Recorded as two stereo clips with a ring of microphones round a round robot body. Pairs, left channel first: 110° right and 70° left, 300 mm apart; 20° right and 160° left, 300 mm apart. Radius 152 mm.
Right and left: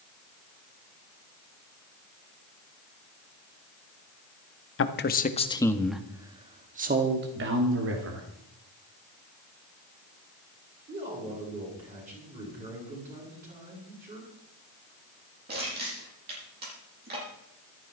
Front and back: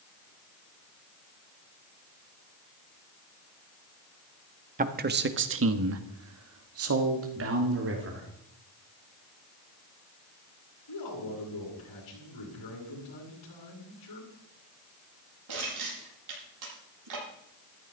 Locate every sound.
4.8 s a man speaking: 145° right, 1.5 m; by 8.3 s 110° left, 3 m
10.9 s a man speaking: 5° left, 8.5 m
15.5 s crushing: 130° left, 9 m